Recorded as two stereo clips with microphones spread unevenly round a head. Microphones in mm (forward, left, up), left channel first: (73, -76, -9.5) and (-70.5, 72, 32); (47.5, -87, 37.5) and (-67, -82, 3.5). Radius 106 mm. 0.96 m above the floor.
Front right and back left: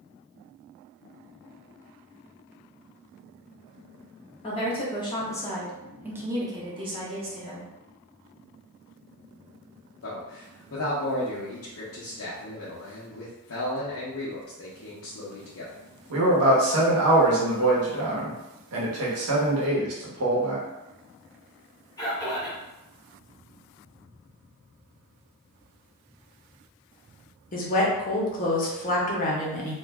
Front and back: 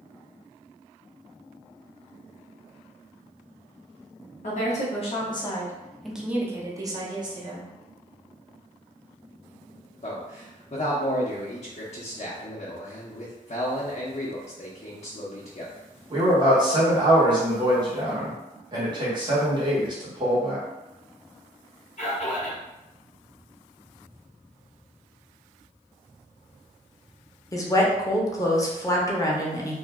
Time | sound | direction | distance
4.4 | a woman speaking | 5° right | 0.9 m
10.0 | a man speaking | 45° right | 0.7 m
16.1 | a man speaking | 145° left | 1.0 m
22.0 | a man speaking | 15° left | 1.1 m
27.5 | a woman speaking | 75° right | 0.8 m